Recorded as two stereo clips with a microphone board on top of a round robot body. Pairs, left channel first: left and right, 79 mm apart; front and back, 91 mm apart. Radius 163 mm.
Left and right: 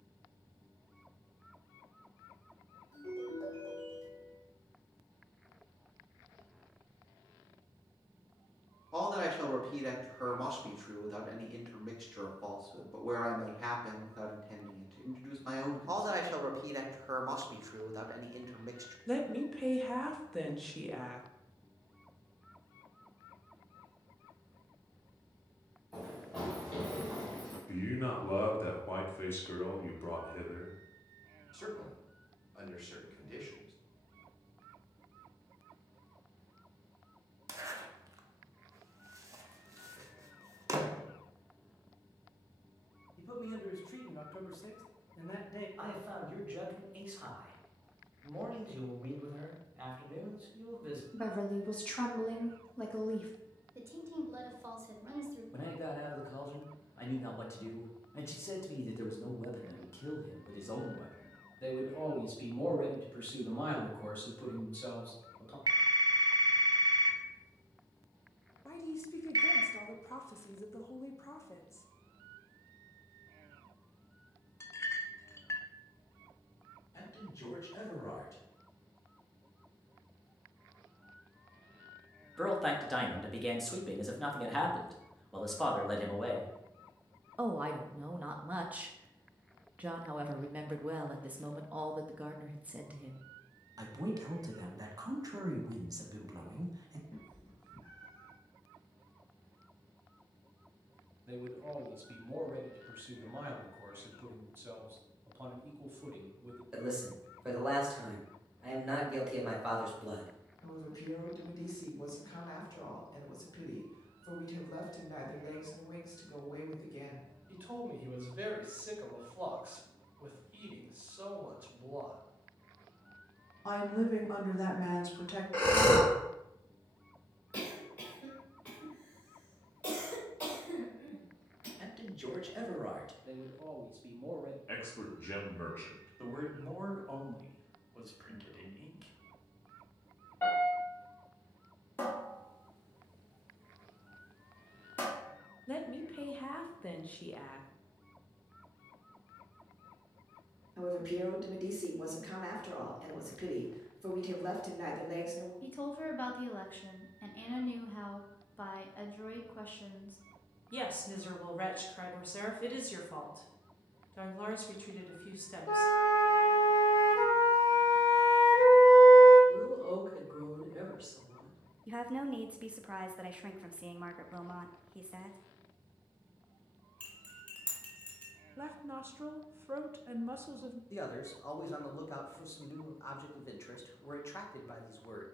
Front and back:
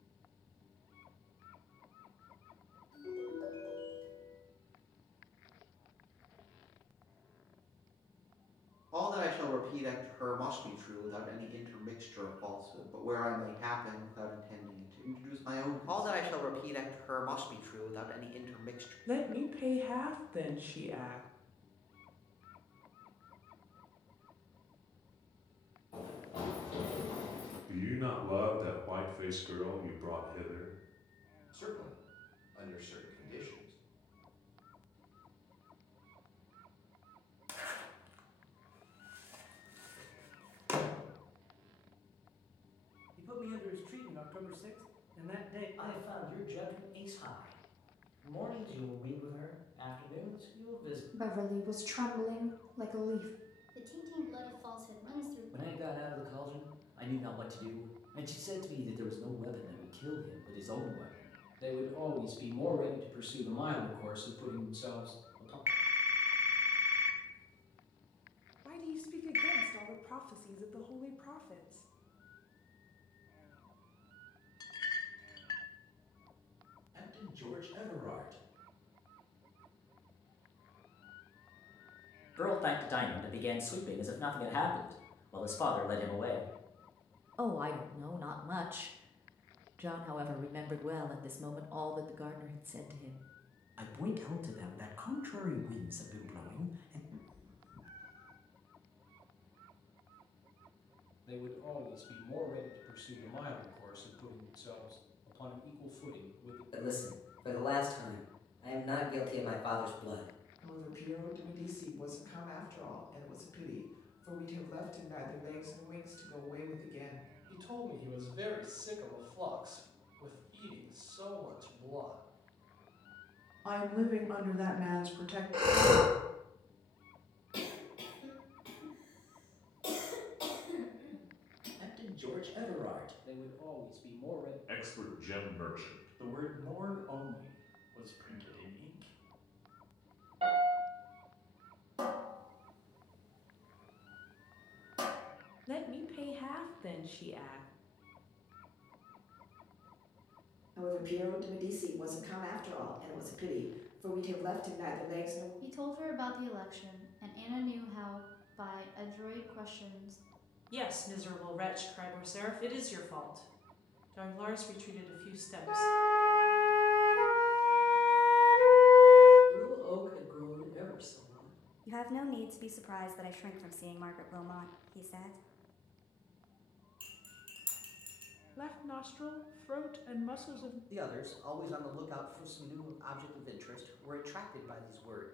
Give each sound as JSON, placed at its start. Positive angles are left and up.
{"t": 2.9, "sound": "a ringtone", "azimuth_deg": 35, "distance_m": 2.0}
{"t": 8.9, "sound": "a man speaking", "azimuth_deg": 180, "distance_m": 1.3}
{"t": 15.9, "sound": "a man speaking", "azimuth_deg": -65, "distance_m": 1.0}
{"t": 19.1, "sound": "a woman speaking", "azimuth_deg": 175, "distance_m": 1.0}
{"t": 25.9, "sound": "running footsteps", "azimuth_deg": 0, "distance_m": 2.5}
{"t": 27.7, "sound": "a man speaking", "azimuth_deg": 145, "distance_m": 1.3}
{"t": 31.5, "sound": "a man speaking", "azimuth_deg": 0, "distance_m": 2.0}
{"t": 37.5, "sound": "a zipper", "azimuth_deg": -120, "distance_m": 0.8}
{"t": 43.2, "sound": "a man speaking", "azimuth_deg": 120, "distance_m": 1.2}
{"t": 45.8, "sound": "a man speaking", "azimuth_deg": -20, "distance_m": 1.9}
{"t": 51.1, "sound": "a woman speaking", "azimuth_deg": 155, "distance_m": 1.0}
{"t": 53.8, "sound": "a woman speaking", "azimuth_deg": -145, "distance_m": 1.1}
{"t": 55.5, "sound": "a man speaking", "azimuth_deg": 140, "distance_m": 1.2}
{"t": 61.6, "sound": "a man speaking", "azimuth_deg": 25, "distance_m": 2.5}
{"t": 65.7, "sound": "a phone ringing", "azimuth_deg": -120, "distance_m": 0.6}
{"t": 68.7, "sound": "a woman speaking", "azimuth_deg": 70, "distance_m": 1.0}
{"t": 74.6, "sound": "a clink", "azimuth_deg": 40, "distance_m": 0.5}
{"t": 76.9, "sound": "a man speaking", "azimuth_deg": 135, "distance_m": 2.0}
{"t": 82.4, "sound": "a man speaking", "azimuth_deg": 5, "distance_m": 1.1}
{"t": 87.4, "sound": "a woman speaking", "azimuth_deg": -140, "distance_m": 0.7}
{"t": 93.8, "sound": "a man speaking", "azimuth_deg": -115, "distance_m": 1.1}
{"t": 97.1, "sound": "a cat meowing", "azimuth_deg": 135, "distance_m": 1.0}
{"t": 101.3, "sound": "a man speaking", "azimuth_deg": -30, "distance_m": 1.6}
{"t": 106.7, "sound": "a man speaking", "azimuth_deg": -10, "distance_m": 2.0}
{"t": 110.6, "sound": "a woman speaking", "azimuth_deg": 55, "distance_m": 2.0}
{"t": 117.5, "sound": "a man speaking", "azimuth_deg": -155, "distance_m": 1.6}
{"t": 123.7, "sound": "a woman speaking", "azimuth_deg": 115, "distance_m": 1.5}
{"t": 125.5, "sound": "breathing", "azimuth_deg": 155, "distance_m": 1.3}
{"t": 127.5, "sound": "a cough", "azimuth_deg": 25, "distance_m": 2.5}
{"t": 131.8, "sound": "a man speaking", "azimuth_deg": -175, "distance_m": 1.3}
{"t": 133.2, "sound": "a man speaking", "azimuth_deg": -35, "distance_m": 0.8}
{"t": 134.7, "sound": "a man speaking", "azimuth_deg": 40, "distance_m": 1.1}
{"t": 136.2, "sound": "a man speaking", "azimuth_deg": -175, "distance_m": 1.5}
{"t": 140.4, "sound": "a piano", "azimuth_deg": 155, "distance_m": 0.6}
{"t": 142.0, "sound": "a cupboard door", "azimuth_deg": 150, "distance_m": 1.2}
{"t": 145.7, "sound": "a woman speaking", "azimuth_deg": 50, "distance_m": 0.9}
{"t": 150.8, "sound": "a woman speaking", "azimuth_deg": -165, "distance_m": 1.5}
{"t": 155.6, "sound": "a woman speaking", "azimuth_deg": 145, "distance_m": 1.0}
{"t": 160.7, "sound": "a woman speaking", "azimuth_deg": 65, "distance_m": 1.3}
{"t": 165.7, "sound": "a flute", "azimuth_deg": 40, "distance_m": 0.7}
{"t": 169.5, "sound": "a woman speaking", "azimuth_deg": -10, "distance_m": 1.8}
{"t": 171.9, "sound": "a woman speaking", "azimuth_deg": -25, "distance_m": 0.7}
{"t": 177.0, "sound": "cutlery clinking", "azimuth_deg": 165, "distance_m": 0.9}
{"t": 178.6, "sound": "a woman speaking", "azimuth_deg": -65, "distance_m": 0.8}
{"t": 180.9, "sound": "a man speaking", "azimuth_deg": 130, "distance_m": 1.0}